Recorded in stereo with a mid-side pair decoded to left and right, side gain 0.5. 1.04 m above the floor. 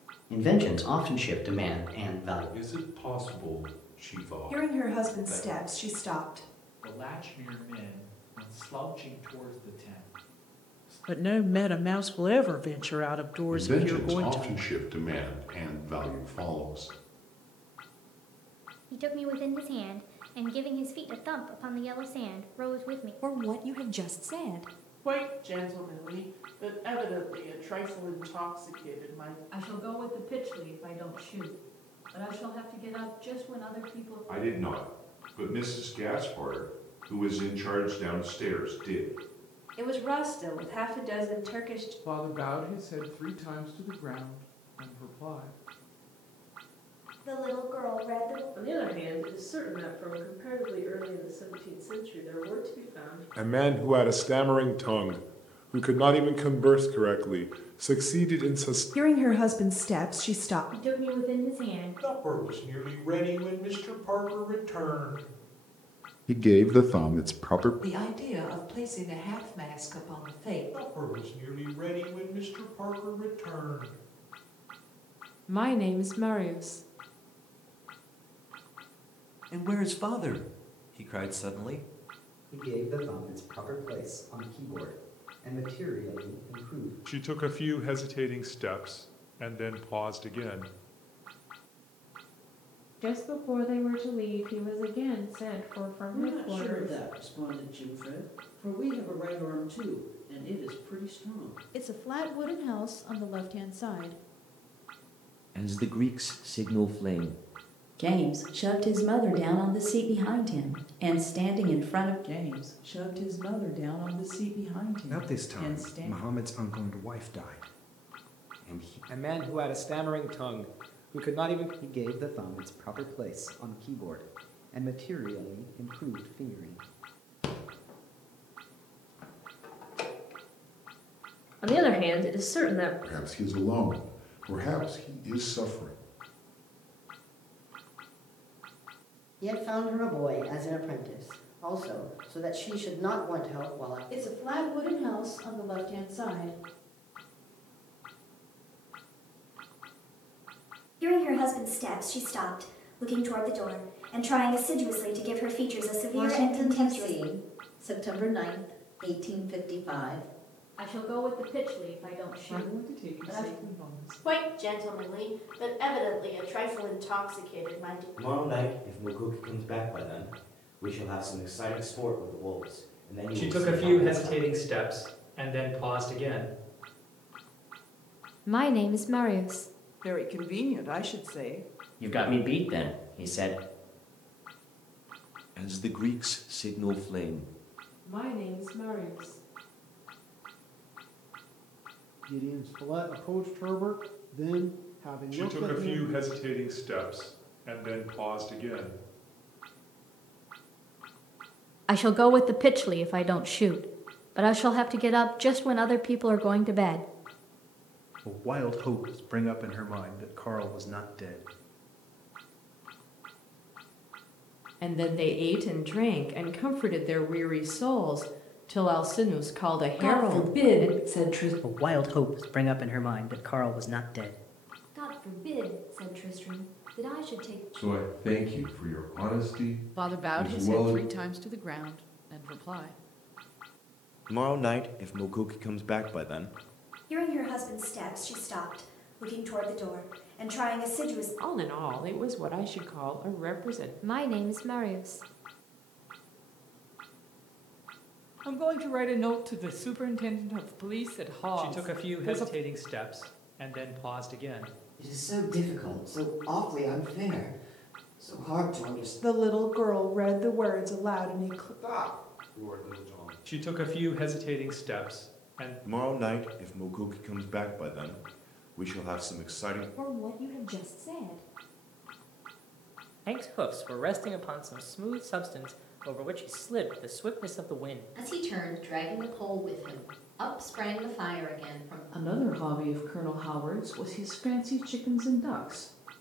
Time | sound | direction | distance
0.3 | a man speaking | 70° left | 1.5 m
2.5 | a man speaking | 40° left | 2.5 m
4.5 | a woman speaking | 25° left | 2.5 m
6.8 | a man speaking | 45° left | 2.5 m
11.1 | a woman speaking | 25° left | 0.5 m
13.5 | a man speaking | 5° left | 1.7 m
18.9 | a woman speaking | 65° right | 0.8 m
23.2 | a woman speaking | 40° right | 0.6 m
25.1 | a woman speaking | 40° right | 1.6 m
29.5 | a woman speaking | 20° right | 2.5 m
34.3 | a man speaking | 45° right | 2.5 m
39.8 | a woman speaking | straight ahead | 2 m
42.0 | a woman speaking | 65° left | 0.7 m
47.2 | a woman speaking | 50° left | 2.5 m
48.5 | a woman speaking | 25° right | 1.9 m
53.4 | a man speaking | 15° right | 0.8 m
59.0 | a woman speaking | 25° left | 0.5 m
60.7 | a woman speaking | 65° right | 1.4 m
62.0 | a man speaking | 10° left | 3.5 m
66.3 | a man speaking | 10° left | 0.5 m
67.8 | a woman speaking | 20° left | 3 m
70.7 | a man speaking | 20° right | 3.5 m
75.5 | a woman speaking | 10° left | 0.9 m
79.5 | a man speaking | straight ahead | 1.1 m
82.5 | a man speaking | 15° right | 3 m
87.1 | a man speaking | 25° left | 0.7 m
93.0 | a woman speaking | 50° left | 0.9 m
96.1 | a woman speaking | 10° left | 2.5 m
101.7 | a woman speaking | 70° left | 0.7 m
105.5 | a man speaking | 10° right | 0.6 m
108.0 | a woman speaking | 40° right | 1.4 m
112.2 | a woman speaking | 25° left | 1.4 m
115.1 | a man speaking | 25° left | 0.7 m
119.1 | a man speaking | 35° right | 0.7 m
121.8 | a man speaking | 50° right | 0.9 m
127.4 | a rattle | 60° left | 0.8 m
131.6 | a woman speaking | 20° left | 1.0 m
133.0 | a man speaking | 45° left | 1.5 m
139.4 | a man speaking | 5° right | 2.5 m
144.1 | a woman speaking | 35° left | 3.5 m
151.0 | a woman speaking | straight ahead | 3.5 m
156.1 | a woman speaking | straight ahead | 3.5 m
160.8 | a woman speaking | 5° left | 1.8 m
162.5 | a woman speaking | 50° right | 1.2 m
164.2 | a woman speaking | 55° left | 3 m
168.2 | a man speaking | 30° left | 2 m
173.3 | a man speaking | 10° right | 3 m
178.5 | a woman speaking | 30° left | 0.6 m
180.0 | a woman speaking | 35° left | 0.9 m
182.0 | a man speaking | 50° left | 1.3 m
185.6 | a man speaking | 45° left | 0.9 m
188.1 | a woman speaking | 45° left | 1.8 m
192.3 | a man speaking | 50° right | 0.6 m
195.3 | a man speaking | 25° right | 2 m
201.9 | a woman speaking | 20° right | 0.6 m
208.2 | a man speaking | 15° right | 1.1 m
214.8 | a woman speaking | 40° left | 0.8 m
220.0 | a woman speaking | 65° left | 1.5 m
221.6 | a man speaking | 45° left | 0.6 m
224.9 | a woman speaking | 40° right | 1.4 m
227.7 | a man speaking | 35° left | 1.3 m
230.0 | a woman speaking | 10° right | 0.7 m
234.3 | a man speaking | 30° left | 0.6 m
237.1 | a woman speaking | 35° left | 2 m
241.4 | a woman speaking | 65° right | 0.7 m
244.0 | a woman speaking | 60° right | 0.6 m
248.4 | a man speaking | 20° right | 1.0 m
251.6 | a man speaking | 5° right | 1.1 m
255.0 | a man speaking | 15° left | 2.5 m
259.2 | a woman speaking | 10° left | 1.4 m
261.8 | a man speaking | 55° left | 2 m
263.5 | a man speaking | 15° left | 1.2 m
265.9 | a man speaking | 5° right | 1.2 m
270.0 | a woman speaking | 50° left | 0.9 m
273.3 | a man speaking | 40° right | 0.8 m
278.1 | a woman speaking | 40° right | 2.5 m
282.1 | a woman speaking | 5° right | 1.2 m